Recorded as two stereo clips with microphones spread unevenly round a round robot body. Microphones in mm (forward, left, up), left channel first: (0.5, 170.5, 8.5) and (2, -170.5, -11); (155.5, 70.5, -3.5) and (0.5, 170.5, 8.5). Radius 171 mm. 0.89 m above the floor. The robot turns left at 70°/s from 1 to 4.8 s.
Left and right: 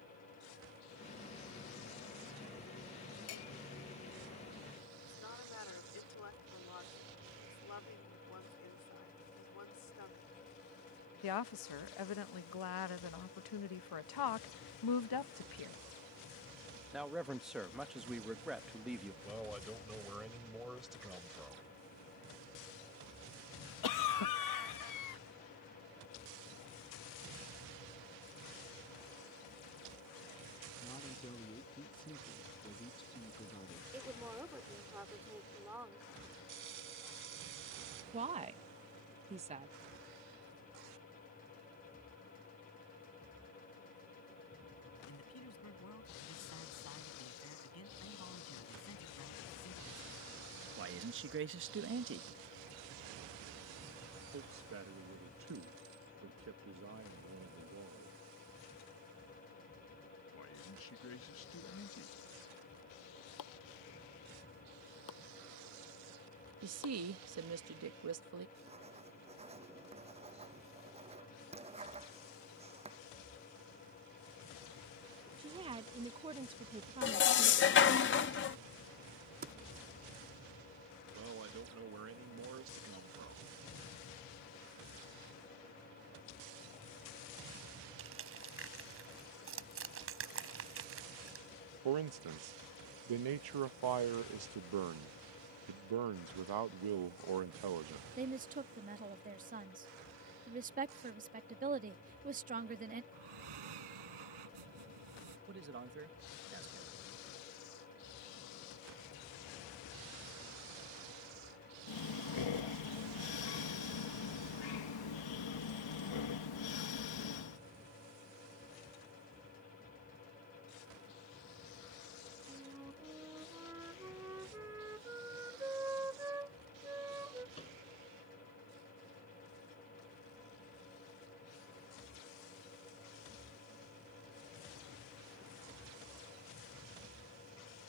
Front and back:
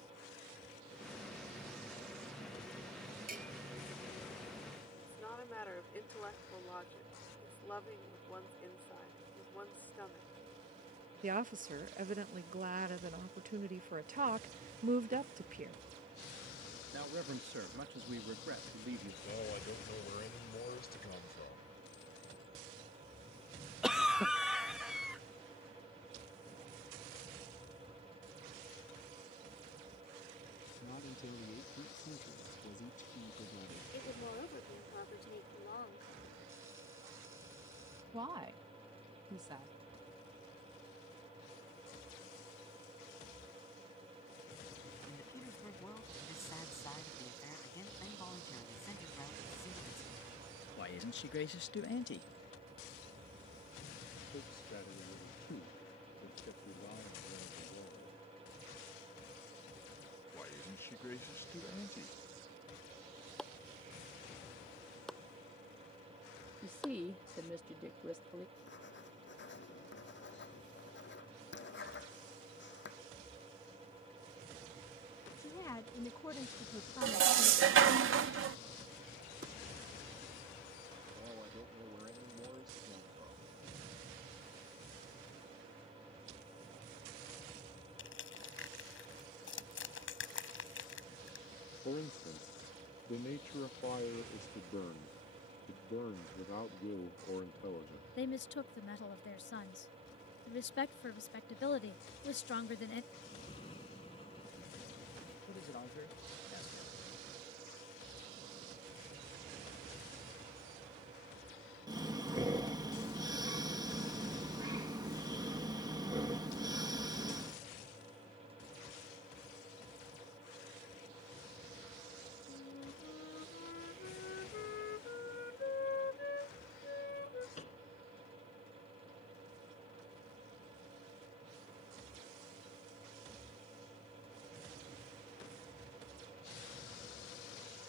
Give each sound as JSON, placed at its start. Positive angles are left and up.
{"t": 3.3, "sound": "a bell", "azimuth_deg": 110}
{"t": 5.0, "sound": "a woman speaking", "azimuth_deg": 50}
{"t": 11.2, "sound": "a woman speaking", "azimuth_deg": 105}
{"t": 16.9, "sound": "a man speaking", "azimuth_deg": -175}
{"t": 19.2, "sound": "a man speaking", "azimuth_deg": 0}
{"t": 23.8, "sound": "a cough", "azimuth_deg": 60}
{"t": 30.8, "sound": "a man speaking", "azimuth_deg": 15}
{"t": 33.9, "sound": "a woman speaking", "azimuth_deg": -5}
{"t": 36.5, "sound": "frying", "azimuth_deg": -140}
{"t": 38.1, "sound": "a woman speaking", "azimuth_deg": -145}
{"t": 45.1, "sound": "a man speaking", "azimuth_deg": 40}
{"t": 50.8, "sound": "a man speaking", "azimuth_deg": -35}
{"t": 54.3, "sound": "a man speaking", "azimuth_deg": -50}
{"t": 60.3, "sound": "a man speaking", "azimuth_deg": 40}
{"t": 63.4, "sound": "chopping", "azimuth_deg": 55}
{"t": 66.6, "sound": "a woman speaking", "azimuth_deg": -125}
{"t": 68.6, "sound": "writing", "azimuth_deg": -15}
{"t": 75.4, "sound": "a woman speaking", "azimuth_deg": -55}
{"t": 77.0, "sound": "dishes clattering", "azimuth_deg": 150}
{"t": 79.4, "sound": "typing on a keyboard", "azimuth_deg": -150}
{"t": 81.1, "sound": "a man speaking", "azimuth_deg": -135}
{"t": 88.0, "sound": "crushing", "azimuth_deg": -35}
{"t": 91.8, "sound": "a man speaking", "azimuth_deg": -90}
{"t": 98.2, "sound": "a woman speaking", "azimuth_deg": -25}
{"t": 103.1, "sound": "breathing", "azimuth_deg": -110}
{"t": 105.5, "sound": "a man speaking", "azimuth_deg": -45}
{"t": 111.9, "sound": "breathing", "azimuth_deg": 75}
{"t": 122.5, "sound": "a flute", "azimuth_deg": -10}
{"t": 127.6, "sound": "a microwave", "azimuth_deg": 15}